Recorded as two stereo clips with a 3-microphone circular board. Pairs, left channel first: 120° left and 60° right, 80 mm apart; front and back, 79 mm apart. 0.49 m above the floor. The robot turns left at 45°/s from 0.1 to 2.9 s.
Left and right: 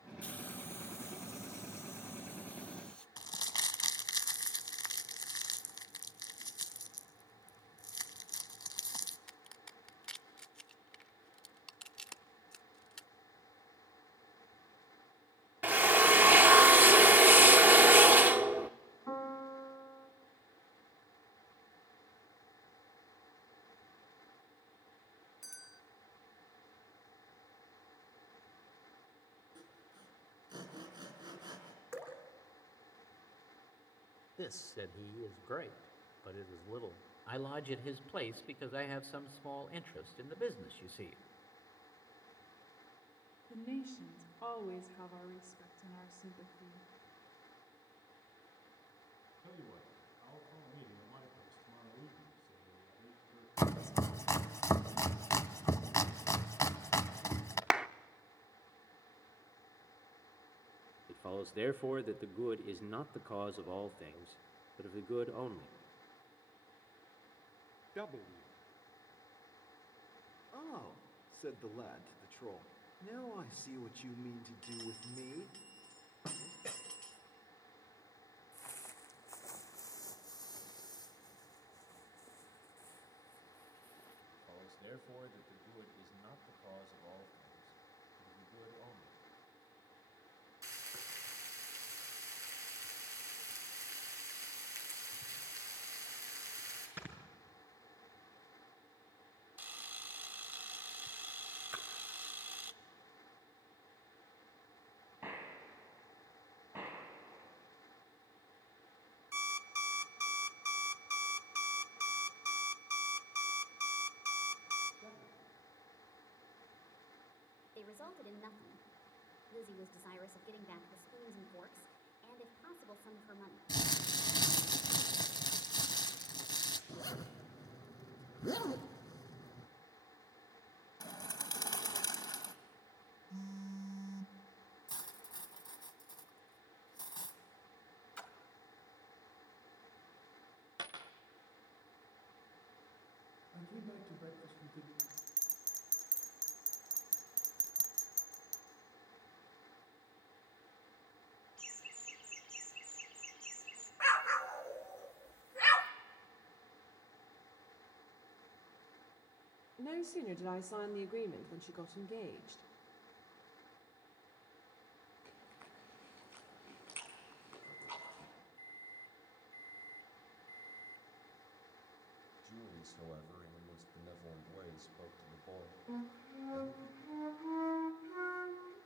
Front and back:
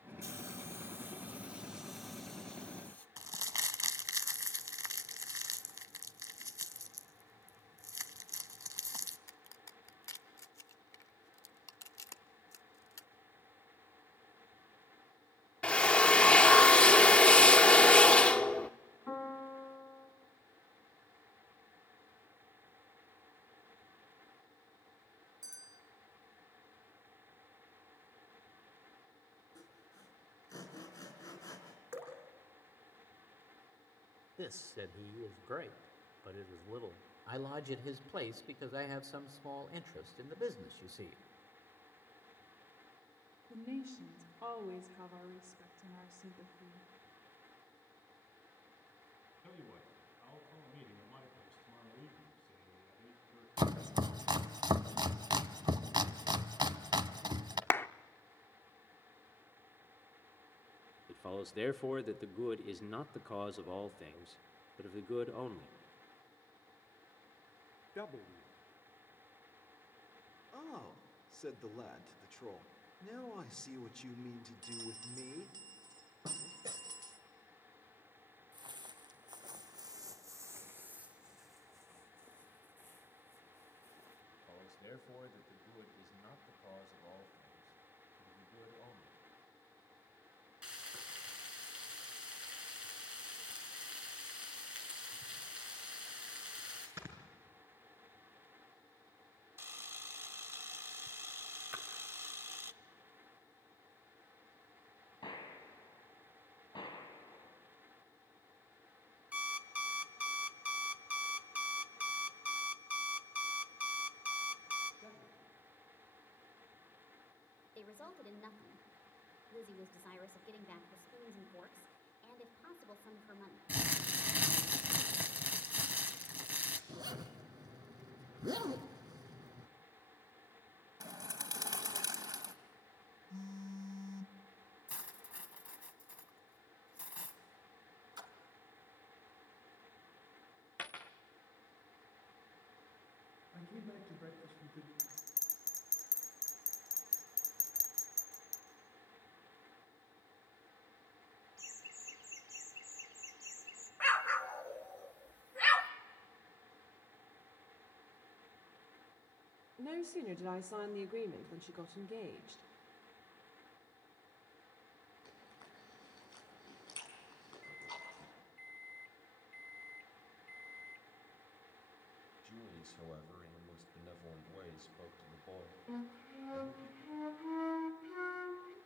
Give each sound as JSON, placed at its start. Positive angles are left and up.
{"t": 0.2, "sound": "a hiss", "azimuth_deg": 175, "distance_m": 0.9}
{"t": 3.2, "sound": "crumpling", "azimuth_deg": 140, "distance_m": 0.6}
{"t": 9.3, "sound": "a crack", "azimuth_deg": 40, "distance_m": 0.6}
{"t": 15.6, "sound": "a drill", "azimuth_deg": -50, "distance_m": 0.6}
{"t": 19.1, "sound": "a piano", "azimuth_deg": 60, "distance_m": 4.5}
{"t": 25.4, "sound": "a bell", "azimuth_deg": -150, "distance_m": 1.4}
{"t": 29.6, "sound": "sawing", "azimuth_deg": -40, "distance_m": 5.0}
{"t": 31.9, "sound": "dripping", "azimuth_deg": -120, "distance_m": 9.0}
{"t": 34.4, "sound": "a man speaking", "azimuth_deg": 145, "distance_m": 1.0}
{"t": 37.3, "sound": "a man speaking", "azimuth_deg": 180, "distance_m": 1.1}
{"t": 43.5, "sound": "a woman speaking", "azimuth_deg": 150, "distance_m": 1.2}
{"t": 49.4, "sound": "a man speaking", "azimuth_deg": -75, "distance_m": 4.5}
{"t": 53.6, "sound": "chopping", "azimuth_deg": 165, "distance_m": 0.9}
{"t": 57.7, "sound": "a clap", "azimuth_deg": 10, "distance_m": 0.5}
{"t": 61.1, "sound": "a man speaking", "azimuth_deg": -90, "distance_m": 0.7}
{"t": 68.0, "sound": "a man speaking", "azimuth_deg": 10, "distance_m": 1.0}
{"t": 70.5, "sound": "a man speaking", "azimuth_deg": 75, "distance_m": 1.5}
{"t": 74.6, "sound": "a bell", "azimuth_deg": -165, "distance_m": 2.0}
{"t": 78.5, "sound": "footsteps", "azimuth_deg": 180, "distance_m": 1.6}
{"t": 84.3, "sound": "a man speaking", "azimuth_deg": -40, "distance_m": 2.0}
{"t": 90.6, "sound": "frying", "azimuth_deg": -105, "distance_m": 6.5}
{"t": 97.0, "sound": "snoring", "azimuth_deg": -125, "distance_m": 4.5}
{"t": 99.6, "sound": "a camera shutter", "azimuth_deg": -125, "distance_m": 0.8}
{"t": 101.7, "sound": "a splash", "azimuth_deg": -110, "distance_m": 3.0}
{"t": 105.2, "sound": "a gunshot", "azimuth_deg": 0, "distance_m": 4.5}
{"t": 109.3, "sound": "an alarm clock", "azimuth_deg": -110, "distance_m": 1.1}
{"t": 115.0, "sound": "a man speaking", "azimuth_deg": -65, "distance_m": 8.5}
{"t": 117.8, "sound": "a woman speaking", "azimuth_deg": 65, "distance_m": 2.0}
{"t": 123.7, "sound": "crumpling", "azimuth_deg": 110, "distance_m": 1.7}
{"t": 126.9, "sound": "a zipper", "azimuth_deg": 155, "distance_m": 1.3}
{"t": 131.0, "sound": "a bird", "azimuth_deg": 145, "distance_m": 2.0}
{"t": 133.3, "sound": "a phone buzzing", "azimuth_deg": -20, "distance_m": 0.9}
{"t": 134.9, "sound": "cutlery clinking", "azimuth_deg": 105, "distance_m": 2.0}
{"t": 138.2, "sound": "a splash", "azimuth_deg": -165, "distance_m": 2.5}
{"t": 140.8, "sound": "a dropped coin", "azimuth_deg": -70, "distance_m": 1.6}
{"t": 143.5, "sound": "a man speaking", "azimuth_deg": -75, "distance_m": 8.5}
{"t": 145.0, "sound": "a bell", "azimuth_deg": -40, "distance_m": 2.0}
{"t": 151.6, "sound": "laughter", "azimuth_deg": -165, "distance_m": 1.6}
{"t": 154.0, "sound": "an explosion", "azimuth_deg": 65, "distance_m": 0.9}
{"t": 159.8, "sound": "a woman speaking", "azimuth_deg": 135, "distance_m": 1.0}
{"t": 165.2, "sound": "chewing", "azimuth_deg": 0, "distance_m": 5.5}
{"t": 167.6, "sound": "a microwave", "azimuth_deg": 90, "distance_m": 4.0}
{"t": 172.4, "sound": "a man speaking", "azimuth_deg": -75, "distance_m": 2.5}
{"t": 175.9, "sound": "a flute", "azimuth_deg": -100, "distance_m": 1.9}